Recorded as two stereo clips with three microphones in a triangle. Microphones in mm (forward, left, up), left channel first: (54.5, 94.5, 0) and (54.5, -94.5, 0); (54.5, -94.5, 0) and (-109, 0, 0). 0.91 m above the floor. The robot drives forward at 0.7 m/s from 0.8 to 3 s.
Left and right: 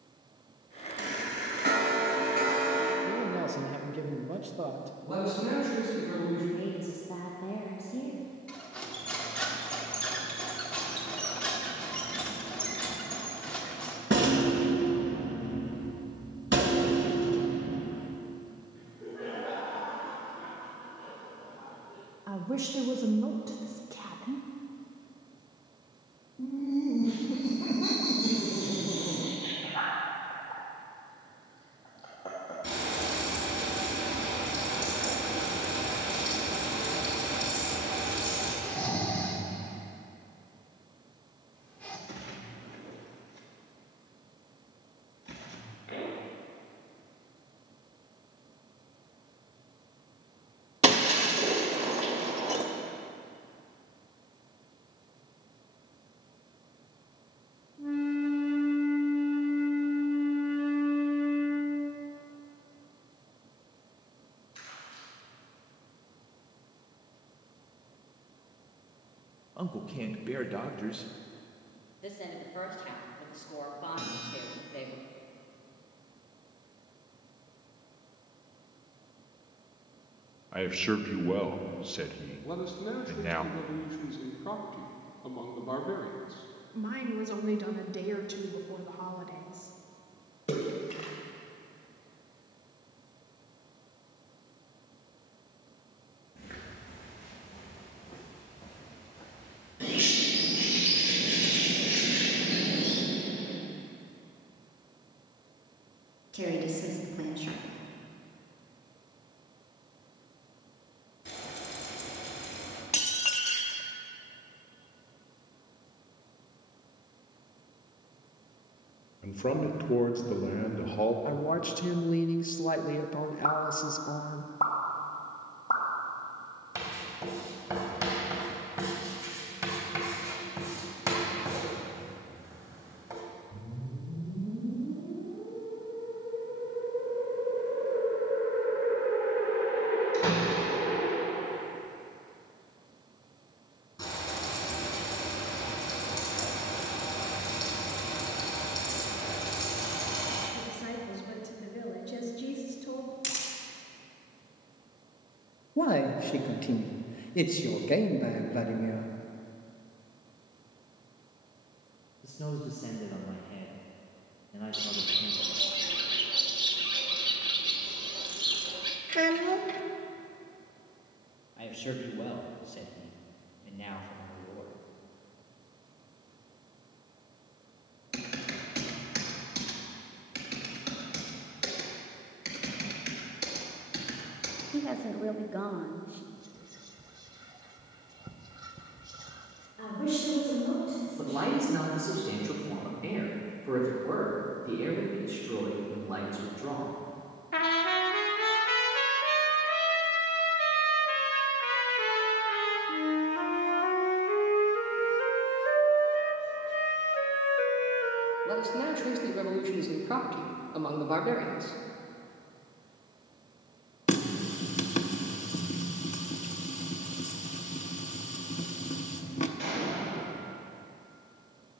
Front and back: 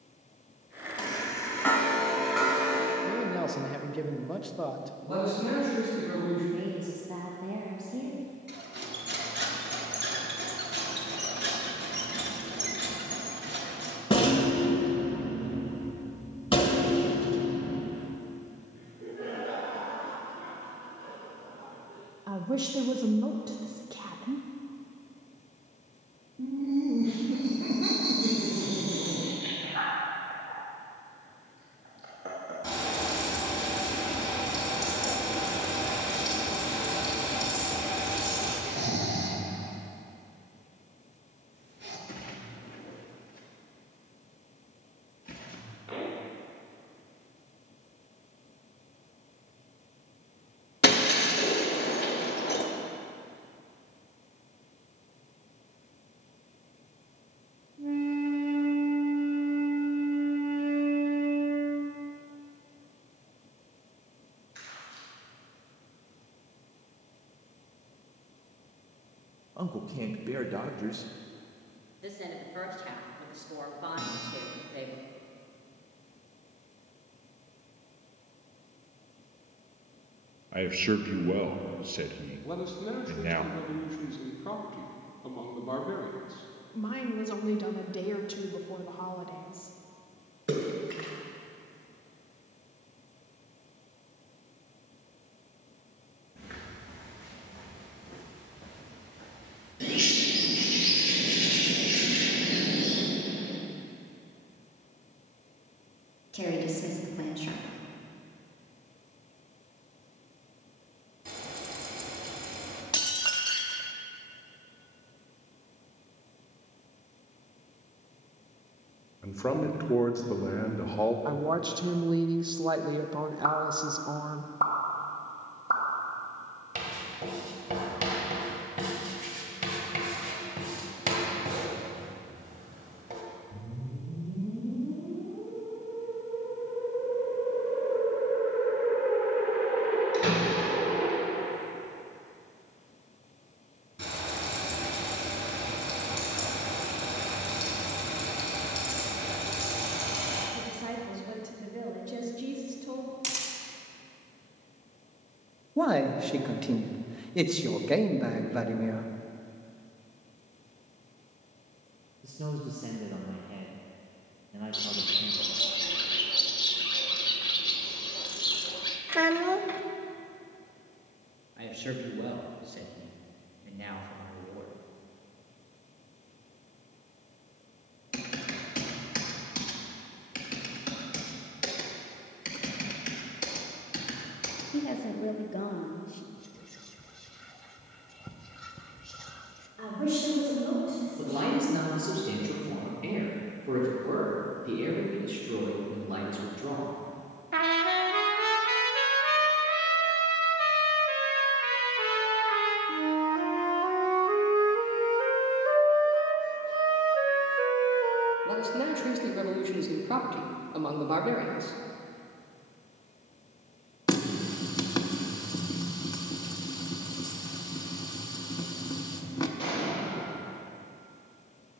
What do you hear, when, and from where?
1.0 s a chime: 95° right, 1.9 m; by 3.0 s 130° right, 2.5 m
3.0 s a man speaking: 120° right, 0.9 m
5.0 s a man speaking: 150° right, 5 m
6.5 s a woman speaking: 130° left, 1.1 m
8.5 s cutlery clinking: 175° left, 1.4 m
14.1 s a rattle: 90° right, 1.5 m
18.7 s laughter: 175° left, 3 m
22.3 s a woman speaking: 150° right, 0.6 m
26.4 s laughter: 145° left, 1.6 m
32.6 s frying: 105° right, 3.5 m
38.6 s snoring: 170° left, 1.3 m
42.1 s a splash: 70° right, 1.5 m
45.9 s a pop: 90° left, 2.5 m
50.8 s breaking glass: 40° right, 1.0 m
57.8 s a flute: straight behind, 0.6 m
64.5 s crumpling: 150° left, 4.5 m
69.6 s a man speaking: 170° right, 0.7 m
72.0 s a woman speaking: 130° left, 1.6 m
74.0 s a guitar: 145° left, 1.9 m
80.5 s a man speaking: 175° right, 0.6 m
82.4 s a man speaking: 30° left, 0.9 m
86.7 s a woman speaking: 90° right, 1.1 m
90.5 s a splash: 140° left, 1.8 m
96.4 s footsteps: 125° left, 4 m; by 99.7 s 170° left, 5 m
99.8 s a bird: 170° right, 3.5 m
106.3 s a woman speaking: 85° right, 2 m
111.2 s frying: 110° left, 1.4 m
112.9 s dishes clattering: 35° left, 0.7 m
119.2 s a man speaking: 40° left, 0.9 m
121.2 s a woman speaking: 95° left, 0.5 m
123.4 s a pop: 135° left, 1.5 m
126.8 s writing: 165° right, 1.9 m
133.5 s a whoosh: 115° left, 4 m
140.1 s a door slam: 165° left, 2.5 m
144.0 s frying: 160° left, 2.5 m
150.6 s a woman speaking: 105° left, 1.6 m
153.2 s a camera shutter: 100° left, 1.4 m
155.8 s a man speaking: 65° left, 0.8 m
162.2 s a man speaking: 125° left, 0.9 m
164.7 s a bird: 65° right, 0.7 m
169.1 s a child speaking: 130° right, 0.6 m
171.6 s a man speaking: 135° left, 1.2 m
178.1 s typing on a keyboard: 70° right, 1.4 m
184.7 s a woman speaking: 15° right, 0.8 m
186.4 s whispering: 115° right, 0.6 m
189.8 s a woman speaking: 125° left, 2.5 m
191.2 s a man speaking: 165° right, 2.0 m
197.5 s a trumpet: 120° left, 1.2 m
202.9 s a flute: 85° left, 0.9 m
208.4 s a man speaking: 150° right, 1.3 m
214.1 s a running tap: 35° left, 0.7 m
219.6 s an explosion: 95° right, 3.5 m